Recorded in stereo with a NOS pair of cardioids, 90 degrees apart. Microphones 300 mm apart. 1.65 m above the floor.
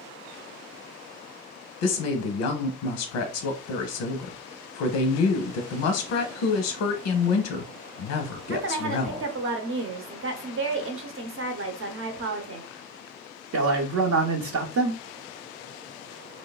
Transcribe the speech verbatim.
This made the young muskrats look very sober, for they knew that the muskrat who is hurt in winter never gets well. Not that I haven't picked up a lot of news. They've got some very interesting sidelights on high politics. Shall I run on and stop them?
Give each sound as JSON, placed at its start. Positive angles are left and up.
{"t": 1.8, "sound": "a woman speaking", "azimuth_deg": 60, "distance_m": 0.6}
{"t": 8.5, "sound": "a woman speaking", "azimuth_deg": -45, "distance_m": 0.8}
{"t": 13.5, "sound": "a man speaking", "azimuth_deg": -55, "distance_m": 0.7}